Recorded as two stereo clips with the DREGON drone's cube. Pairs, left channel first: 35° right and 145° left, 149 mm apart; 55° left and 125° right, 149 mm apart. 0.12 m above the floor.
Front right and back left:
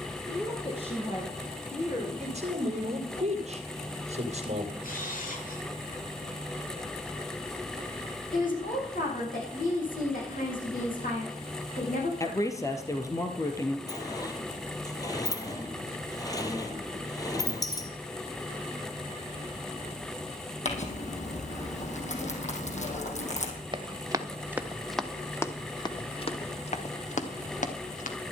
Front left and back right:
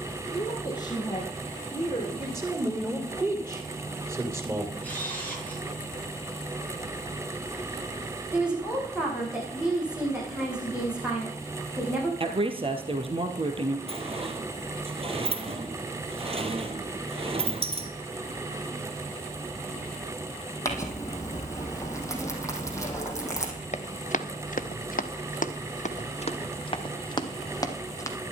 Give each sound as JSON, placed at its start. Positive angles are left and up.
{"t": 0.3, "sound": "a woman speaking", "azimuth_deg": 15, "distance_m": 2.5}
{"t": 2.2, "sound": "a man speaking", "azimuth_deg": 170, "distance_m": 2.5}
{"t": 4.8, "sound": "a camera shutter", "azimuth_deg": -20, "distance_m": 6.5}
{"t": 8.3, "sound": "a woman speaking", "azimuth_deg": -40, "distance_m": 6.5}
{"t": 12.2, "sound": "a woman speaking", "azimuth_deg": -95, "distance_m": 1.7}
{"t": 13.9, "sound": "a sliding door", "azimuth_deg": -90, "distance_m": 1.8}
{"t": 20.6, "sound": "crumpling", "azimuth_deg": -10, "distance_m": 3.0}
{"t": 23.7, "sound": "running footsteps", "azimuth_deg": 90, "distance_m": 1.4}